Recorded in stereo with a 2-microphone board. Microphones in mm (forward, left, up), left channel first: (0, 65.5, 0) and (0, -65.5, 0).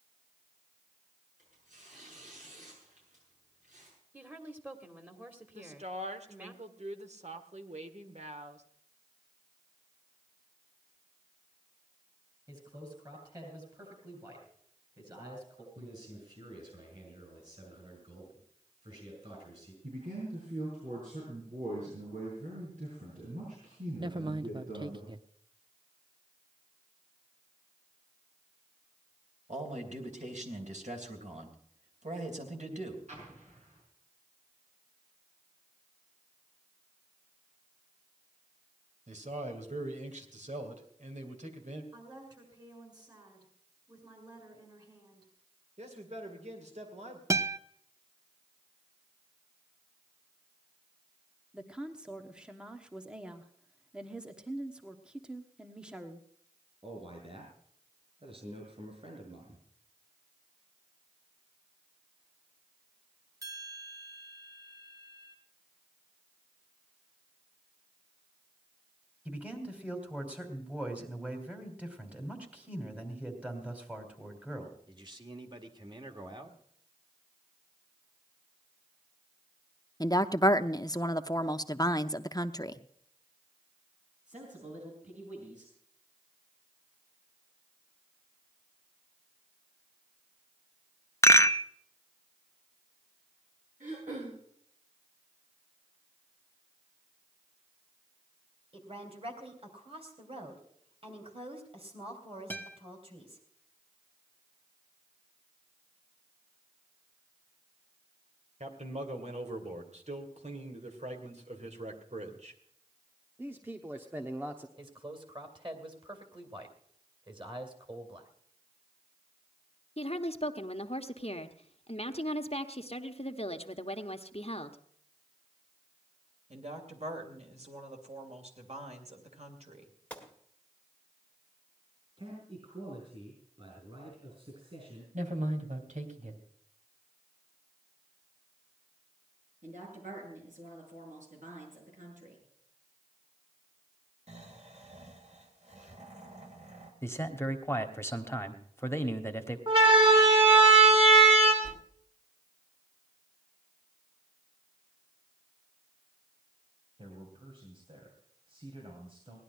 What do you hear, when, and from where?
1.4 s tearing paper: 80° right, 7.5 m
4.1 s a woman speaking: 15° right (ahead or behind), 1.8 m
5.5 s a woman speaking: 60° right (ahead or behind), 1.4 m
12.5 s a man speaking: 30° right (ahead or behind), 9 m
15.8 s a man speaking: 55° right (ahead or behind), 6.5 m
19.8 s a man speaking: 75° right (ahead or behind), 6 m
24.0 s a man speaking: 35° right (ahead or behind), 0.7 m
29.5 s a man speaking: 65° right (ahead or behind), 3 m
33.1 s an explosion: 60° right (ahead or behind), 6 m
39.1 s a man speaking: 65° right (ahead or behind), 2.5 m
41.9 s a woman speaking: 30° right (ahead or behind), 7 m
45.8 s a man speaking: 60° right (ahead or behind), 2.5 m
47.3 s a guitar: 25° right (ahead or behind), 0.7 m
51.5 s a woman speaking: 5° right (ahead or behind), 1.2 m
56.8 s a man speaking: 45° right (ahead or behind), 7 m
63.4 s a bell: 25° right (ahead or behind), 2.5 m
69.2 s a man speaking: 10° right (ahead or behind), 3 m
74.9 s a man speaking: 35° right (ahead or behind), 1.9 m
80.0 s a woman speaking: 30° left (ahead or behind), 0.6 m
84.3 s a man speaking: 70° right (ahead or behind), 4.5 m
91.2 s a rattle: 20° left (ahead or behind), 0.7 m
93.8 s throat clearing: 80° right, 8 m
98.7 s a woman speaking: 45° right (ahead or behind), 3.5 m
102.5 s a guitar: 15° left (ahead or behind), 0.7 m
108.6 s a man speaking: 60° right (ahead or behind), 2.5 m
113.4 s a man speaking: 15° right (ahead or behind), 1.0 m
114.8 s a man speaking: 40° right (ahead or behind), 3 m
120.0 s a woman speaking: 50° left (ahead or behind), 1.0 m
126.5 s a woman speaking: 55° right (ahead or behind), 3 m
130.1 s a gunshot: 10° left (ahead or behind), 1.8 m
132.2 s a man speaking: 45° right (ahead or behind), 4.5 m
135.1 s a man speaking: 70° right (ahead or behind), 2.5 m
139.6 s a woman speaking: 75° right (ahead or behind), 7 m
144.3 s snoring: 60° right (ahead or behind), 3 m
147.0 s a man speaking: 20° left (ahead or behind), 1.5 m
149.7 s a siren: 40° right (ahead or behind), 2.5 m; by 151.5 s 55° right (ahead or behind), 3.5 m
151.6 s a whoosh: 35° right (ahead or behind), 1.5 m
157.0 s a man speaking: 40° right (ahead or behind), 3 m